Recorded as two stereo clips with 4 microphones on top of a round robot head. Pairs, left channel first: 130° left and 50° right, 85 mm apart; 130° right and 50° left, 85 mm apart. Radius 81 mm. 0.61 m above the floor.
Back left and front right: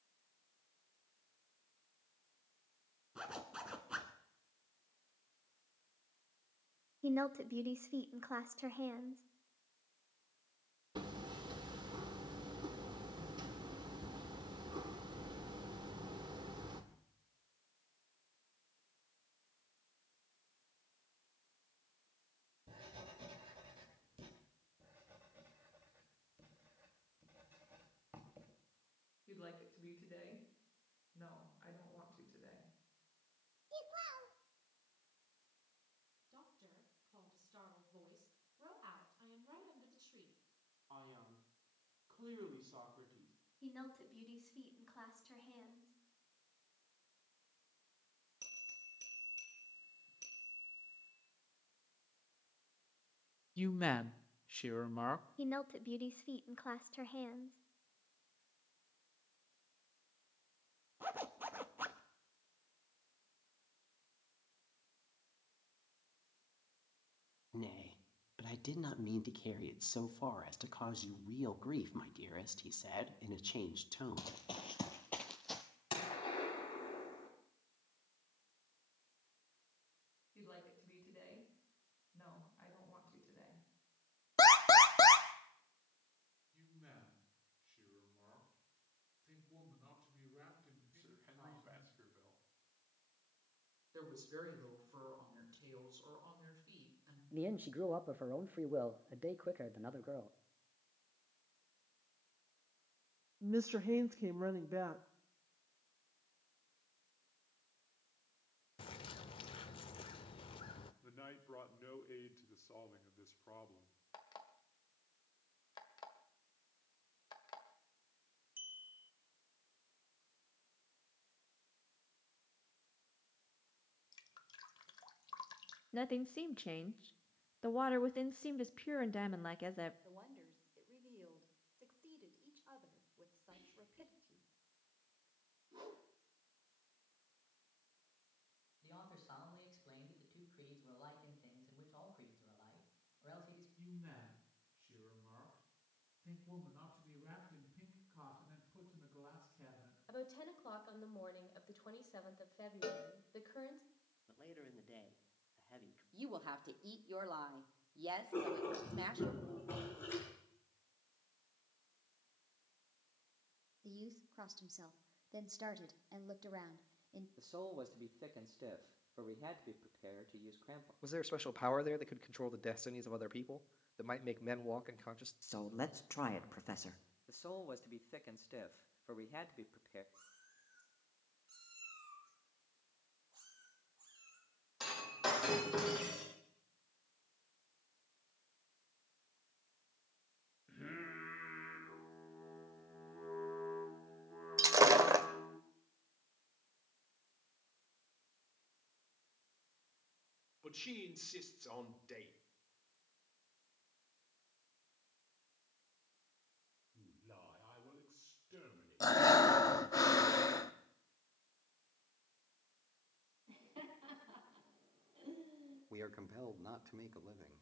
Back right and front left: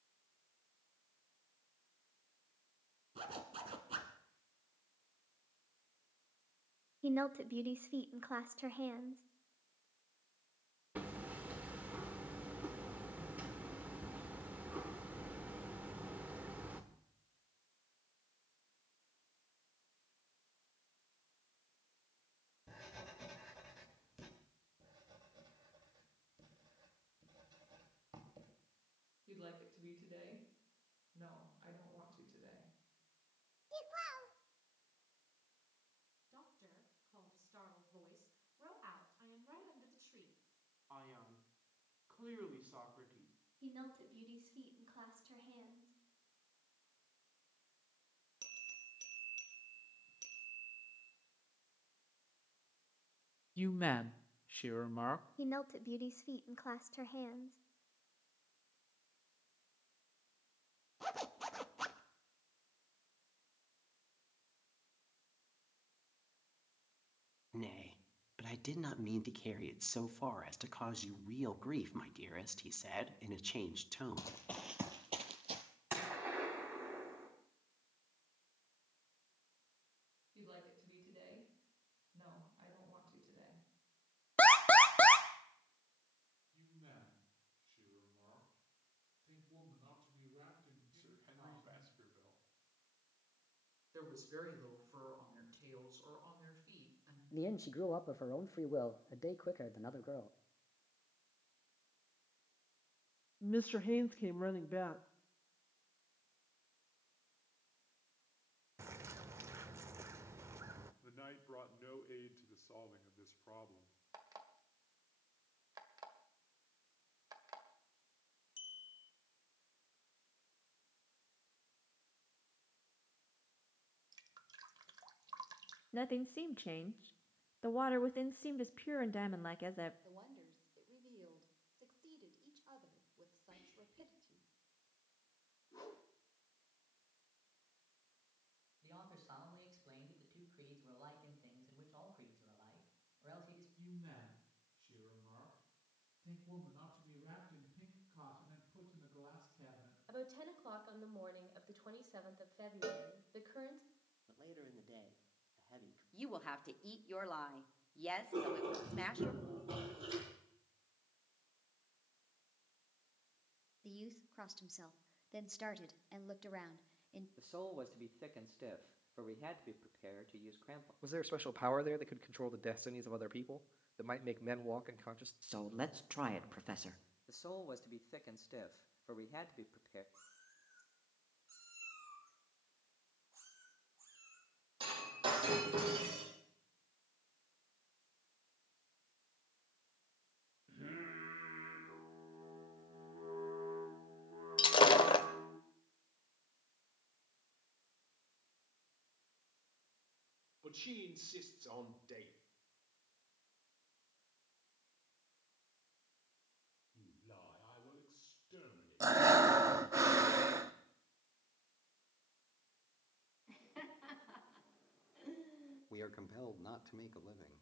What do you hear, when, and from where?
3.1 s a zipper: 30° left, 1.5 m
7.0 s a woman speaking: 5° right, 1.0 m
10.9 s hammering: 20° right, 1.7 m
22.7 s writing: 40° right, 5.5 m
24.8 s writing: 15° left, 3.5 m
29.3 s a woman speaking: 65° left, 7.5 m
33.7 s a child speaking: 30° right, 1.1 m
36.3 s a woman speaking: 10° right, 7 m
40.9 s a man speaking: 25° right, 5 m
43.6 s a woman speaking: 45° left, 4.5 m
48.4 s a bell: 5° left, 3.5 m
53.6 s a man speaking: 175° right, 0.6 m
55.4 s a woman speaking: 170° right, 0.7 m
61.0 s a zipper: 45° right, 0.9 m
67.5 s a woman speaking: 145° left, 1.1 m
74.2 s running footsteps: straight behind, 0.9 m; by 75.6 s 40° left, 1.1 m
75.9 s a gunshot: 115° left, 5 m
80.3 s a woman speaking: 65° left, 6.5 m
84.4 s an alarm: 160° left, 1.2 m
86.5 s a man speaking: 35° left, 9.5 m
90.9 s a man speaking: 15° left, 4.5 m
93.9 s a woman speaking: straight ahead, 7.5 m
97.3 s a man speaking: 105° right, 0.7 m
103.4 s a woman speaking: 75° right, 0.7 m
108.8 s a bird: 110° left, 0.6 m
111.0 s a man speaking: straight behind, 1.5 m
114.1 s an alarm clock: 95° left, 1.6 m
118.6 s a clink: 115° right, 1.3 m
124.1 s dripping: 95° left, 0.6 m
125.9 s a woman speaking: 170° right, 0.6 m
130.0 s a woman speaking: 20° left, 2.5 m
133.5 s whispering: 55° right, 7 m
135.7 s a whoosh: 80° right, 4.5 m
138.8 s a man speaking: 95° left, 5 m
143.8 s a man speaking: 25° left, 7 m
150.1 s a woman speaking: 90° left, 2.5 m
152.8 s a cowbell: 100° left, 2 m
154.3 s a man speaking: 65° left, 1.9 m
156.1 s a woman speaking: 55° right, 1.5 m
158.3 s writing: 70° left, 6.5 m
163.8 s a woman speaking: 35° right, 1.2 m
167.4 s a man speaking: 20° right, 1.0 m
171.0 s a man speaking: 75° left, 0.7 m
175.4 s a man speaking: 110° left, 1.1 m
177.3 s a man speaking: 170° right, 0.8 m
180.1 s a cat meowing: 10° right, 3.5 m
184.8 s breaking glass: 40° left, 9 m
190.7 s singing: 50° left, 4 m
194.6 s breaking glass: 100° right, 0.8 m
200.6 s a man speaking: 45° left, 2.5 m
206.9 s a man speaking: 105° right, 3 m
209.0 s breathing: 95° left, 1.1 m
213.5 s laughter: 40° right, 7 m
215.9 s a man speaking: 95° right, 1.2 m